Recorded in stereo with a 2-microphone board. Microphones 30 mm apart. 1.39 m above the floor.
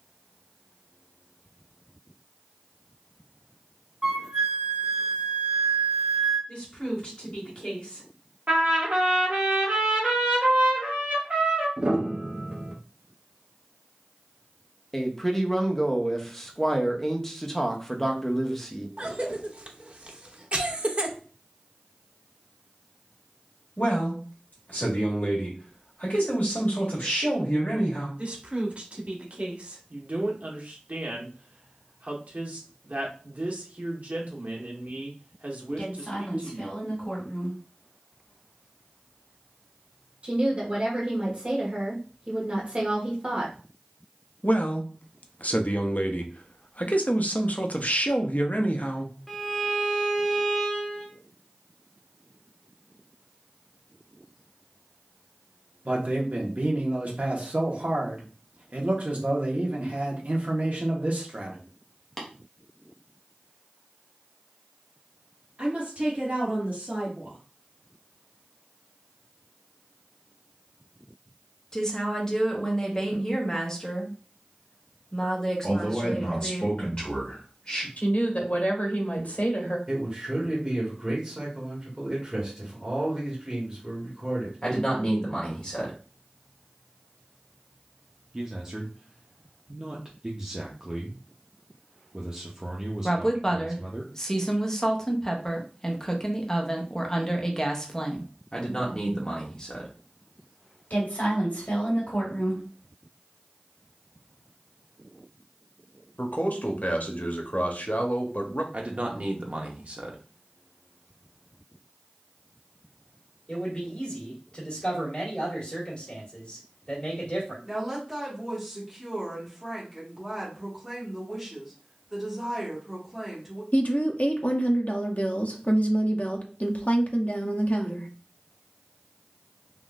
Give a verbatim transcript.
This proved to be the case. A pretty rum go if Squire ain't to talk for Doctor Livesey. Well, said the young lady, I guess there was some sort of show here anyhow. This proved to be the case. You don't understand how 'tis that this here gentleman and me has wished to speak to you. Dead silence fell in the courtroom. She knew that whatever he might say to her, he would not say all he thought. Well, said the young lady, I guess there was some sort of show here anyhow. But they've been beaming those paths so hard, it looks as though they even had information of this stratum. I must take it out on the sidewalk. 'Tis how I do it when they bain't here, master. Mildly Although I had not spoken to her, she... she knew that whatever he might say to her... It would surely be of great psychological interest if all these dreams were recorded. I did not need the money, he said. He has answered, not exactly. Whether Sophronia was rub with butter, season with salt and pepper, and cook in the oven or under a gas flame. I did not need the money, he said. Dead silence fell in the courtroom. For coastal passages across shallow but rough... I did not need the money, he said. It would be easy to discover many other circumstances that make a difference. Now let thy voice secure and frank and glad proclaim the wishes, the desire proclaim to... He drew eight one hundred dollar bills from his money belt and planked them down on the counter.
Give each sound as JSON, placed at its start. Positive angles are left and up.
{"t": 4.0, "sound": "a flute", "side_deg": -10, "distance_m": 1.3}
{"t": 6.5, "sound": "a woman speaking", "side_deg": 40, "distance_m": 1.8}
{"t": 8.5, "sound": "a trumpet", "side_deg": -55, "distance_m": 1.7}
{"t": 11.8, "sound": "a piano", "side_deg": -40, "distance_m": 0.7}
{"t": 14.9, "sound": "a man speaking", "side_deg": 15, "distance_m": 0.6}
{"t": 19.0, "sound": "a cough", "side_deg": -50, "distance_m": 0.6}
{"t": 23.8, "sound": "a man speaking", "side_deg": 80, "distance_m": 1.3}
{"t": 28.2, "sound": "a woman speaking", "side_deg": -55, "distance_m": 1.2}
{"t": 29.9, "sound": "a man speaking", "side_deg": -70, "distance_m": 0.9}
{"t": 35.7, "sound": "a woman speaking", "side_deg": 35, "distance_m": 2.0}
{"t": 40.2, "sound": "a woman speaking", "side_deg": -40, "distance_m": 1.1}
{"t": 44.4, "sound": "a man speaking", "side_deg": 60, "distance_m": 0.5}
{"t": 49.3, "sound": "a violin", "side_deg": 10, "distance_m": 1.0}
{"t": 55.9, "sound": "a man speaking", "side_deg": -55, "distance_m": 1.0}
{"t": 62.2, "sound": "tapping", "side_deg": 15, "distance_m": 0.9}
{"t": 65.6, "sound": "a woman speaking", "side_deg": -65, "distance_m": 1.8}
{"t": 71.7, "sound": "a woman speaking", "side_deg": 20, "distance_m": 1.0}
{"t": 75.6, "sound": "a man speaking", "side_deg": 40, "distance_m": 1.3}
{"t": 78.0, "sound": "a woman speaking", "side_deg": 75, "distance_m": 1.5}
{"t": 79.9, "sound": "a man speaking", "side_deg": -20, "distance_m": 1.3}
{"t": 84.6, "sound": "a man speaking", "side_deg": 30, "distance_m": 1.8}
{"t": 88.3, "sound": "a man speaking", "side_deg": -15, "distance_m": 0.5}
{"t": 93.0, "sound": "a woman speaking", "side_deg": 20, "distance_m": 0.7}
{"t": 98.5, "sound": "a man speaking", "side_deg": 30, "distance_m": 0.9}
{"t": 100.9, "sound": "a woman speaking", "side_deg": 80, "distance_m": 1.5}
{"t": 106.2, "sound": "a man speaking", "side_deg": 65, "distance_m": 0.7}
{"t": 108.7, "sound": "a man speaking", "side_deg": -50, "distance_m": 0.8}
{"t": 113.5, "sound": "a man speaking", "side_deg": 35, "distance_m": 1.8}
{"t": 117.7, "sound": "a woman speaking", "side_deg": 0, "distance_m": 1.2}
{"t": 123.7, "sound": "a woman speaking", "side_deg": 60, "distance_m": 0.6}